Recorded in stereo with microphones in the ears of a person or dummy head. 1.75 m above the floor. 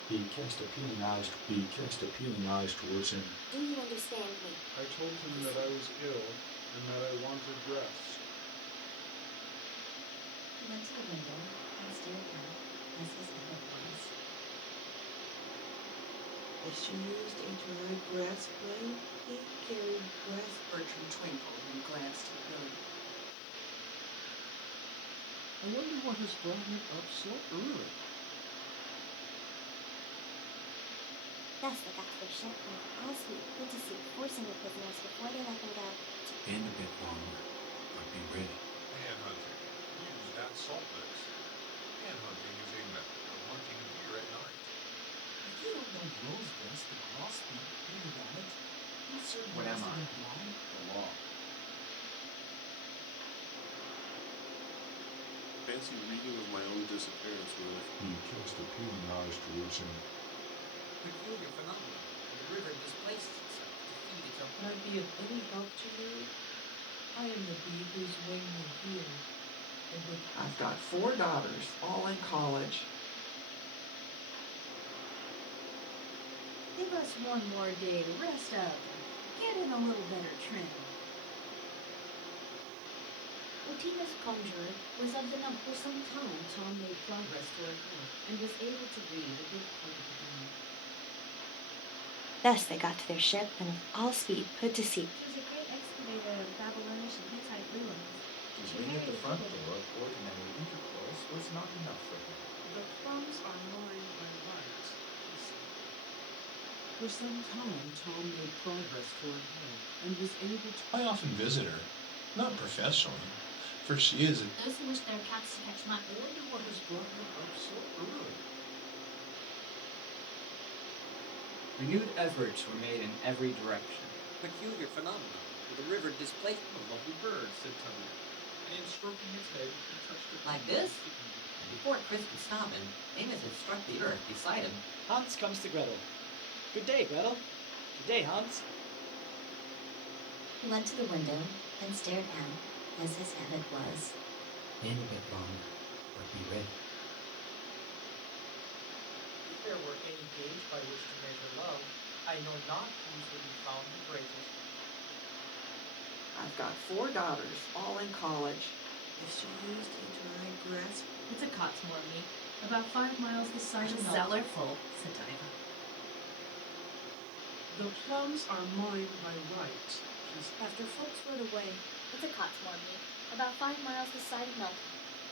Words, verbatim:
He cast appealing eyes. He cast appealing eyes towards him. Do you understand me? I told him that I was ill and that I wanted rest. He went to the window and stared out as his habit was. As she used a dry grass blade, he carried grass. Bertram twinkled and glanced at Billy. I wonder what has brought him up so early. That's the Godfish Shepherd. All sweet, good to see, forcing the prisoners before they let them go. And a bit longer, but be ready. Manhunting. Use that salt mix. Manhunting is a method of hunting deer at night. If you don't know Rosebreast, the crossbeak, being on it, you certainly what am I? The law. Fancy reading of my own disappearance, Willie. He cast appealing eyes towards him. Peculiar phenomenon. The river displaces itself to feed its own. Can I be of any help to you? I am the bee whose wing will heal. And with I've got four daughters, all in college. Give us one more day to rest up and get in a little better trim. Utina's conjurer was of the number. For some time, Tom made progress toward her and was able to read a good part of the time. Thus they got to their ship, and with all speed put to sea. She was a great excavator of Babylonish and Hittite ruins. Being at the front door of ordinary intercourse was not enough for her. The thumbs are lined by light, he said. For some time, Tom made progress toward her, and was able to... I often visit her, not professionally, for she is a... Those who wish their cats to catch mice. I wonder what has brought her up so early. Renewed efforts were made in every direction. Peculiar phenomenon. The river displaced a lovely bird, said Tubby. And stroking his head, he touched it. Like this? Before Chris could stop him, Amos had struck the earth beside him. Hans comes to Gretel. Good day, Gretel. Good day, Hans. He went to the window and stared out, as his habit was. And a bit longer, but be ready. If there were any gauge by which to measure love, I know not whose would be found the greatest. I've got four daughters, all in college. If she used a dry grass... It's a Cottesmore meet, about five miles this side of Melbourne. Cellar full, said Diva. The plums are mine by right. After folks rode away, it's a Cottesmore meet, about five miles this side of Melbourne.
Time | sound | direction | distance
0.1 | a man speaking | 15° left (ahead or behind) | 1.2 m
1.5 | a man speaking | 75° right (ahead or behind) | 2.5 m
3.4 | a woman speaking | 10° left (ahead or behind) | 1.1 m
4.7 | a man speaking | 85° right | 1.2 m
10.6 | a woman speaking | 40° right (ahead or behind) | 2 m
16.6 | a woman speaking | 35° right (ahead or behind) | 0.8 m
20.7 | a woman speaking | 60° right (ahead or behind) | 2 m
25.6 | a man speaking | 65° right (ahead or behind) | 0.6 m
31.6 | a woman speaking | 5° right (ahead or behind) | 0.7 m
36.5 | a man speaking | 60° right (ahead or behind) | 1.7 m
38.9 | a man speaking | 45° right (ahead or behind) | 2.5 m
45.5 | a man speaking | 35° right (ahead or behind) | 1.0 m
49.5 | a man speaking | 30° right (ahead or behind) | 1.7 m
55.7 | a man speaking | 70° left (ahead or behind) | 0.6 m
58.0 | a man speaking | 45° right (ahead or behind) | 2.5 m
61.0 | a man speaking | 65° right (ahead or behind) | 2.0 m
64.6 | a woman speaking | 25° left (ahead or behind) | 0.8 m
70.3 | a woman speaking | 30° left (ahead or behind) | 0.8 m
76.8 | a woman speaking | 75° right (ahead or behind) | 2 m
83.7 | a woman speaking | 40° right (ahead or behind) | 1.2 m
85.7 | a woman speaking | 40° right (ahead or behind) | 1.4 m
92.4 | a woman speaking | 5° left (ahead or behind) | 0.6 m
95.2 | a woman speaking | 35° right (ahead or behind) | 2 m
98.5 | a man speaking | 25° left (ahead or behind) | 1.0 m
102.7 | a woman speaking | 60° right (ahead or behind) | 1.9 m
107.0 | a woman speaking | 60° right (ahead or behind) | 1.6 m
110.9 | a man speaking | 35° right (ahead or behind) | 0.9 m
114.6 | a woman speaking | 60° right (ahead or behind) | 2.5 m
116.1 | a man speaking | 30° right (ahead or behind) | 1.2 m
121.8 | a man speaking | 50° right (ahead or behind) | 1.3 m
124.4 | a man speaking | 50° right (ahead or behind) | 0.7 m
126.7 | a man speaking | 55° right (ahead or behind) | 1.5 m
130.4 | a man speaking | 45° right (ahead or behind) | 2 m
135.1 | a man speaking | 50° right (ahead or behind) | 0.6 m
140.6 | a woman speaking | 70° right (ahead or behind) | 2 m
144.8 | a man speaking | 80° right | 1.3 m
149.4 | a woman speaking | 65° right (ahead or behind) | 2.5 m
156.3 | a woman speaking | 10° left (ahead or behind) | 1.0 m
159.2 | a woman speaking | 70° right (ahead or behind) | 1.5 m
161.3 | a woman speaking | 35° right (ahead or behind) | 2.5 m
163.8 | a woman speaking | 70° right (ahead or behind) | 1.9 m
167.7 | a woman speaking | 45° right (ahead or behind) | 1.4 m
170.6 | a woman speaking | 50° right (ahead or behind) | 0.8 m
172.1 | a woman speaking | 15° left (ahead or behind) | 1.0 m